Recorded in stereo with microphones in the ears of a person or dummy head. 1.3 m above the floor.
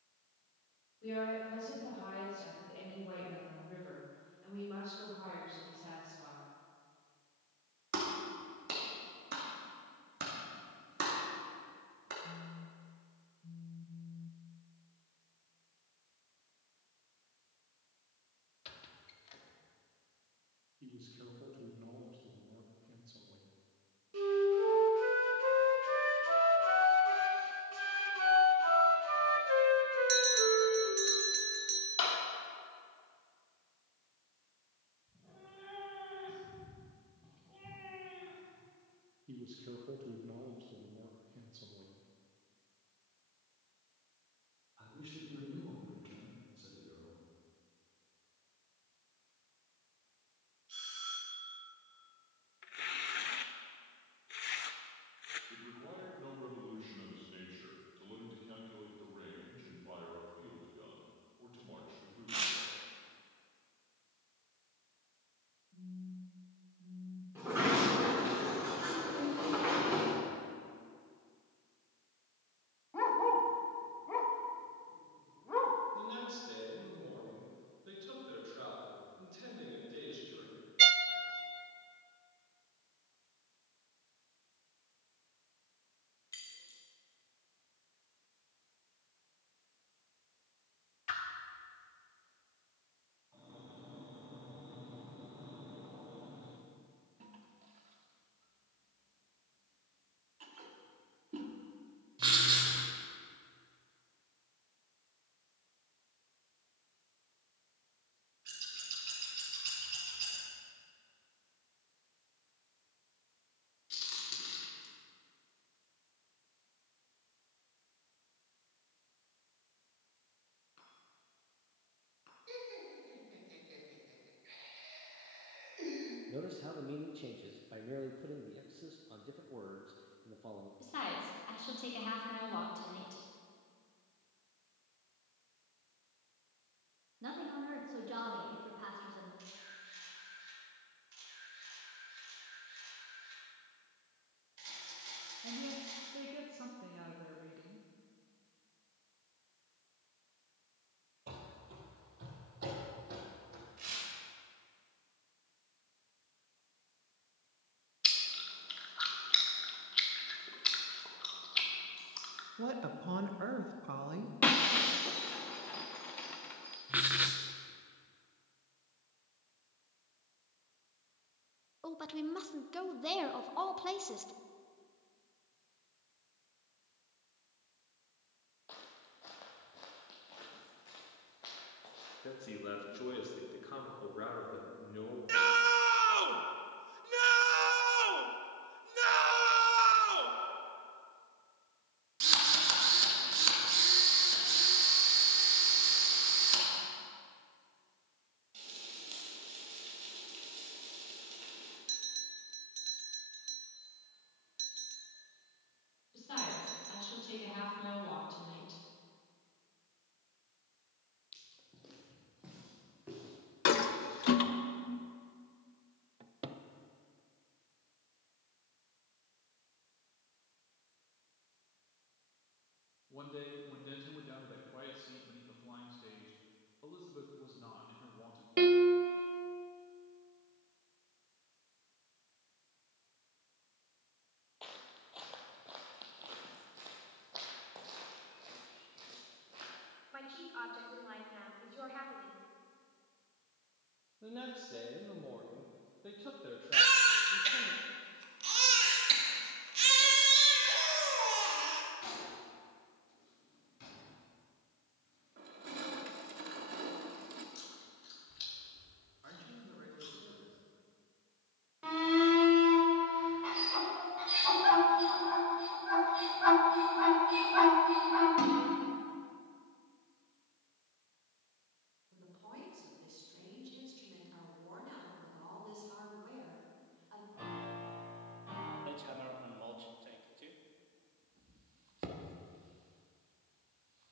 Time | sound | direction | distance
1.0 | a woman speaking | 55° left (ahead or behind) | 6 m
7.9 | a clap | 55° right (ahead or behind) | 2.5 m
12.2 | a phone buzzing | 45° left (ahead or behind) | 0.7 m
18.6 | a squeak | 35° left (ahead or behind) | 1.8 m
20.8 | a man speaking | 45° right (ahead or behind) | 2 m
24.1 | a flute | 75° right (ahead or behind) | 1.8 m
30.1 | a bell | 50° right (ahead or behind) | 1.0 m
32.0 | a clap | 30° left (ahead or behind) | 3.5 m
35.1 | a cat meowing | 5° right (ahead or behind) | 4.5 m
39.3 | a man speaking | 45° right (ahead or behind) | 1.3 m
44.8 | a man speaking | 30° right (ahead or behind) | 3.5 m
50.7 | a bell | 30° right (ahead or behind) | 6 m
52.6 | tearing paper | 50° left (ahead or behind) | 0.7 m
55.5 | a man speaking | 35° right (ahead or behind) | 3 m
62.3 | tearing paper | 35° right (ahead or behind) | 1.1 m
65.7 | a phone buzzing | 50° left (ahead or behind) | 2.5 m
67.3 | a sliding door | 10° right (ahead or behind) | 3 m
72.9 | a dog barking | 15° left (ahead or behind) | 1.7 m
75.9 | a man speaking | 90° right | 4.5 m
80.8 | a violin | 65° right (ahead or behind) | 0.5 m
86.3 | keys jangling | 25° left (ahead or behind) | 1.1 m
91.1 | a whoosh | 40° left (ahead or behind) | 1.2 m
93.3 | breathing | 15° right (ahead or behind) | 1.8 m
97.2 | a toilet flushing | 45° right (ahead or behind) | 1.1 m
102.2 | writing | 30° right (ahead or behind) | 3 m
108.5 | scissors | 65° right (ahead or behind) | 6 m
113.9 | a crack | 55° left (ahead or behind) | 3.5 m
120.8 | a chime | 40° left (ahead or behind) | 6 m
122.5 | laughter | 65° right (ahead or behind) | 5.5 m
126.3 | a man speaking | 25° right (ahead or behind) | 0.6 m
130.8 | a woman speaking | 45° left (ahead or behind) | 2.5 m
137.2 | a woman speaking | 80° right | 1.4 m
139.4 | a camera shutter | 70° right (ahead or behind) | 4.5 m
145.4 | a woman speaking | 65° right (ahead or behind) | 1.2 m
151.3 | running footsteps | 45° right (ahead or behind) | 1.9 m
153.8 | tearing paper | 50° right (ahead or behind) | 3 m
158.0 | chewing | 5° left (ahead or behind) | 2 m
162.6 | a woman speaking | 55° right (ahead or behind) | 0.9 m
164.4 | breaking glass | 15° left (ahead or behind) | 1.1 m
166.9 | writing | 5° right (ahead or behind) | 0.6 m
171.8 | a woman speaking | centre (ahead or behind) | 0.6 m
178.7 | footsteps | 10° left (ahead or behind) | 2.5 m
182.2 | a man speaking | 60° left (ahead or behind) | 2 m
185.3 | a scream | 65° right (ahead or behind) | 0.8 m
192.2 | a drill | 75° right (ahead or behind) | 2.0 m
198.5 | frying | 40° right (ahead or behind) | 3 m
201.9 | a bell | 45° right (ahead or behind) | 1.0 m
206.1 | a woman speaking | 30° left (ahead or behind) | 4 m
211.3 | footsteps | 10° left (ahead or behind) | 2 m
213.7 | a toilet flushing | 50° left (ahead or behind) | 1.0 m
216.2 | a cupboard door | 35° right (ahead or behind) | 0.6 m
223.1 | a man speaking | 20° left (ahead or behind) | 1.7 m
228.6 | a piano | 55° right (ahead or behind) | 1.1 m
234.6 | footsteps | 5° left (ahead or behind) | 1.8 m
240.1 | a woman speaking | 5° right (ahead or behind) | 4.5 m
244.2 | a man speaking | 5° right (ahead or behind) | 1.0 m
246.7 | a baby crying | 35° right (ahead or behind) | 1.8 m
252.0 | cutlery clinking | 55° left (ahead or behind) | 6.5 m
255.4 | crushing | 50° right (ahead or behind) | 1.0 m
257.6 | chewing | 60° left (ahead or behind) | 5 m
259.2 | a man speaking | 80° right | 3 m
261.8 | a shout | 10° right (ahead or behind) | 6 m
268.4 | a snare drum | 75° left (ahead or behind) | 3 m
272.1 | a woman speaking | 85° right | 4 m
277.3 | a piano | 15° right (ahead or behind) | 6 m
278.9 | hammering | 50° right (ahead or behind) | 0.9 m